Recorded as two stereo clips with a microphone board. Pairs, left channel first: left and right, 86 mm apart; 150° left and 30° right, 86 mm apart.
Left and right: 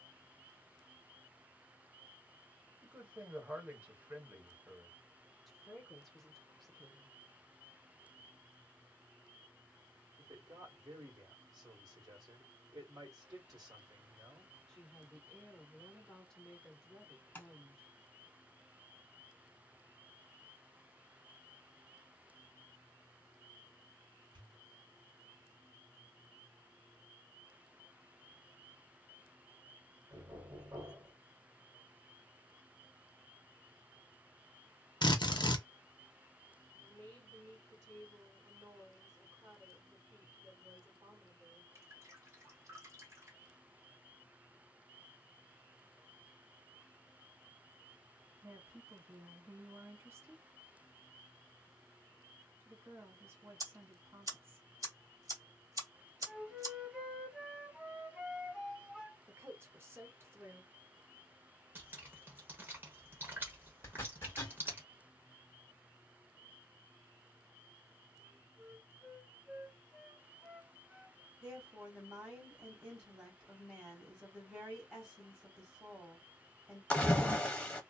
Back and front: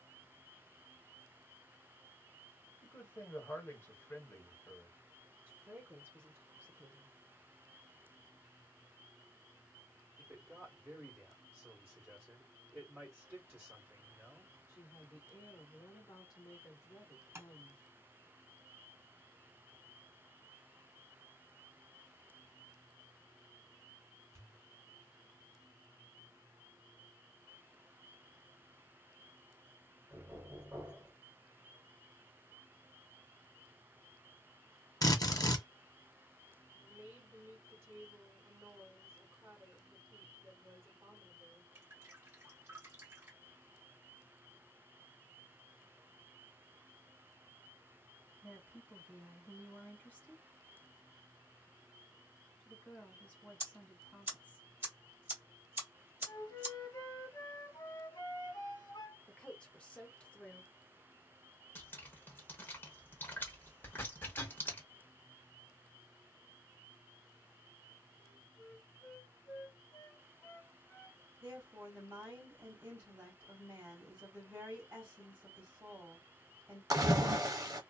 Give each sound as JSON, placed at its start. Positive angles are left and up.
{"t": 2.8, "sound": "a man speaking", "azimuth_deg": -155, "distance_m": 1.2}
{"t": 5.5, "sound": "a woman speaking", "azimuth_deg": 5, "distance_m": 0.9}
{"t": 10.2, "sound": "a man speaking", "azimuth_deg": -85, "distance_m": 1.3}
{"t": 14.7, "sound": "a woman speaking", "azimuth_deg": 170, "distance_m": 1.2}
{"t": 17.4, "sound": "tapping", "azimuth_deg": 25, "distance_m": 0.5}
{"t": 24.3, "sound": "a pop", "azimuth_deg": -80, "distance_m": 1.6}
{"t": 30.1, "sound": "knocking", "azimuth_deg": -75, "distance_m": 1.5}
{"t": 35.0, "sound": "a drill", "azimuth_deg": 110, "distance_m": 0.5}
{"t": 36.8, "sound": "a woman speaking", "azimuth_deg": -80, "distance_m": 1.8}
{"t": 41.8, "sound": "dripping", "azimuth_deg": -70, "distance_m": 1.5}
{"t": 48.4, "sound": "a woman speaking", "azimuth_deg": -145, "distance_m": 1.2}
{"t": 53.6, "sound": "ticking", "azimuth_deg": -80, "distance_m": 1.6}
{"t": 56.3, "sound": "a flute", "azimuth_deg": -175, "distance_m": 1.2}
{"t": 59.3, "sound": "a woman speaking", "azimuth_deg": -140, "distance_m": 0.9}
{"t": 61.8, "sound": "dripping", "azimuth_deg": -155, "distance_m": 1.0}
{"t": 63.8, "sound": "a zipper", "azimuth_deg": 115, "distance_m": 1.4}
{"t": 68.2, "sound": "a flute", "azimuth_deg": -175, "distance_m": 1.4}
{"t": 71.4, "sound": "a woman speaking", "azimuth_deg": 0, "distance_m": 1.4}
{"t": 76.9, "sound": "a splash", "azimuth_deg": 15, "distance_m": 0.7}